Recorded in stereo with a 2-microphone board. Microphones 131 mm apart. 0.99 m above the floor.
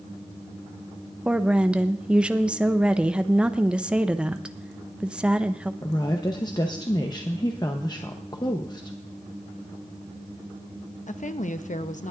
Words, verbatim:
Poor Brandon, usually so ready, had nothing to say to that, but sat and helped. Arrived at his destination, he found the shop closed. A family affair was not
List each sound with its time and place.
1.2 s a woman speaking: 10° right (ahead or behind), 0.6 m
5.8 s a woman speaking: 30° left (ahead or behind), 0.8 m
11.1 s a woman speaking: 70° left (ahead or behind), 0.8 m